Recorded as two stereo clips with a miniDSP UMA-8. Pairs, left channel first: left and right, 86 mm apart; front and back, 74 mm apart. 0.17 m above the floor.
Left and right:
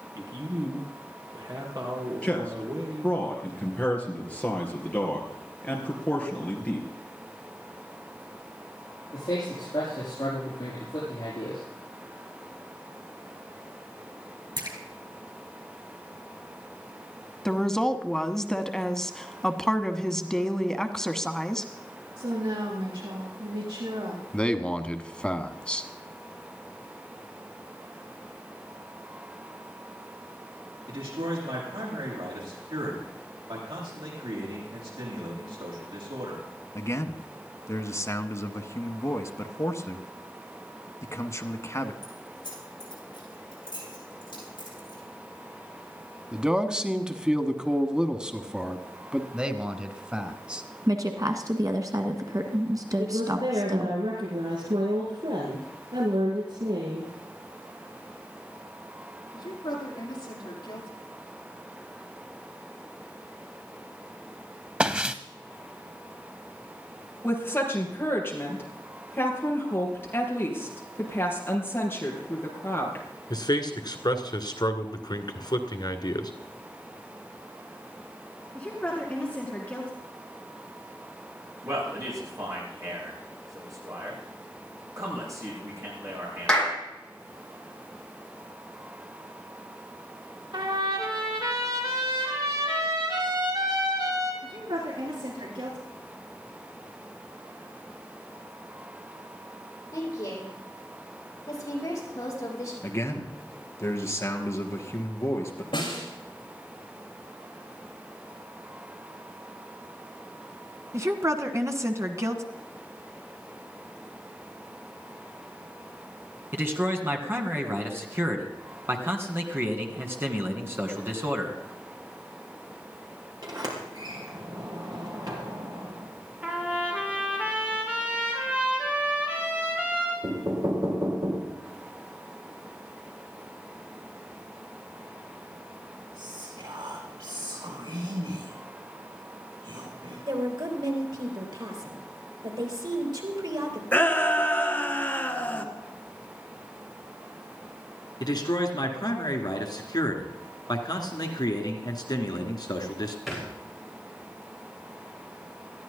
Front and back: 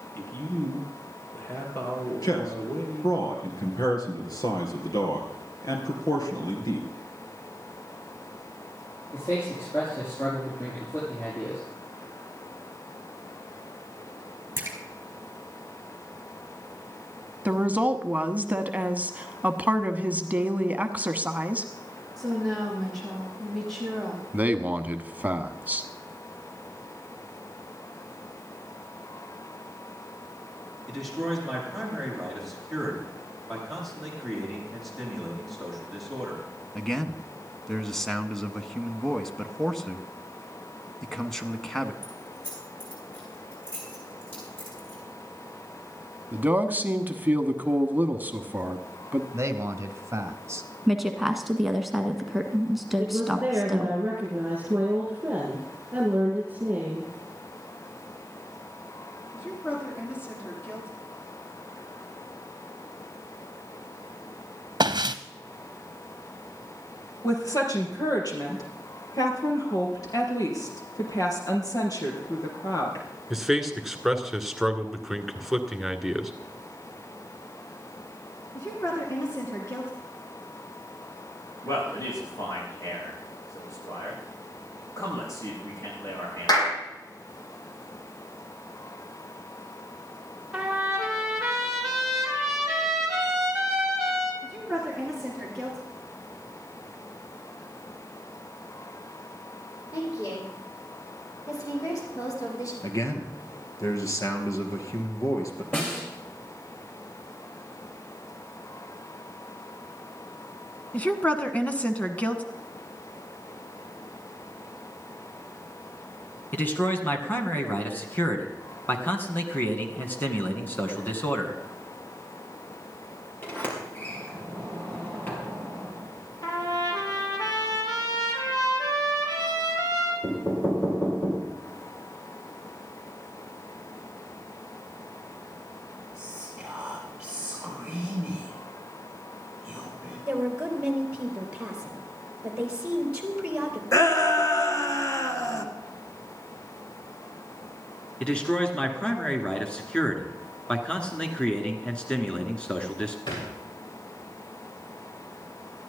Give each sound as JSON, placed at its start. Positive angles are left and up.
{"t": 0.1, "sound": "a man speaking", "azimuth_deg": -50, "distance_m": 4.5}
{"t": 2.2, "sound": "a man speaking", "azimuth_deg": 20, "distance_m": 3.5}
{"t": 9.1, "sound": "a man speaking", "azimuth_deg": 50, "distance_m": 6.5}
{"t": 14.6, "sound": "a splash", "azimuth_deg": -120, "distance_m": 3.0}
{"t": 17.4, "sound": "a woman speaking", "azimuth_deg": 165, "distance_m": 1.0}
{"t": 22.2, "sound": "a woman speaking", "azimuth_deg": -85, "distance_m": 6.5}
{"t": 24.3, "sound": "a man speaking", "azimuth_deg": 150, "distance_m": 1.1}
{"t": 30.9, "sound": "a man speaking", "azimuth_deg": -90, "distance_m": 7.0}
{"t": 36.8, "sound": "a man speaking", "azimuth_deg": 80, "distance_m": 1.2}
{"t": 42.0, "sound": "keys jangling", "azimuth_deg": 65, "distance_m": 8.0}
{"t": 46.3, "sound": "a man speaking", "azimuth_deg": -160, "distance_m": 1.1}
{"t": 49.3, "sound": "a man speaking", "azimuth_deg": -160, "distance_m": 1.5}
{"t": 50.9, "sound": "a woman speaking", "azimuth_deg": -90, "distance_m": 1.4}
{"t": 53.0, "sound": "a woman speaking", "azimuth_deg": -115, "distance_m": 6.0}
{"t": 59.3, "sound": "a woman speaking", "azimuth_deg": 55, "distance_m": 7.0}
{"t": 64.8, "sound": "footsteps", "azimuth_deg": -165, "distance_m": 1.1}
{"t": 67.2, "sound": "a woman speaking", "azimuth_deg": 25, "distance_m": 4.5}
{"t": 73.3, "sound": "a man speaking", "azimuth_deg": 95, "distance_m": 1.7}
{"t": 78.5, "sound": "a woman speaking", "azimuth_deg": 20, "distance_m": 2.0}
{"t": 81.6, "sound": "a man speaking", "azimuth_deg": -40, "distance_m": 7.5}
{"t": 86.5, "sound": "a clap", "azimuth_deg": 10, "distance_m": 6.5}
{"t": 90.5, "sound": "a trumpet", "azimuth_deg": -95, "distance_m": 6.0}
{"t": 94.4, "sound": "a woman speaking", "azimuth_deg": -80, "distance_m": 9.5}
{"t": 99.9, "sound": "a woman speaking", "azimuth_deg": 35, "distance_m": 9.0}
{"t": 102.8, "sound": "a man speaking", "azimuth_deg": 35, "distance_m": 3.0}
{"t": 105.7, "sound": "a snare drum", "azimuth_deg": 65, "distance_m": 9.5}
{"t": 110.9, "sound": "a woman speaking", "azimuth_deg": -60, "distance_m": 1.5}
{"t": 116.5, "sound": "a man speaking", "azimuth_deg": -45, "distance_m": 2.0}
{"t": 123.4, "sound": "a sliding door", "azimuth_deg": -60, "distance_m": 4.5}
{"t": 126.4, "sound": "a trumpet", "azimuth_deg": -20, "distance_m": 5.5}
{"t": 130.2, "sound": "knocking", "azimuth_deg": -70, "distance_m": 2.5}
{"t": 136.1, "sound": "whispering", "azimuth_deg": -100, "distance_m": 6.0}
{"t": 140.3, "sound": "a woman speaking", "azimuth_deg": -110, "distance_m": 4.0}
{"t": 143.9, "sound": "a shout", "azimuth_deg": 25, "distance_m": 2.0}
{"t": 148.2, "sound": "a man speaking", "azimuth_deg": 75, "distance_m": 2.0}
{"t": 153.3, "sound": "a thud", "azimuth_deg": 0, "distance_m": 5.0}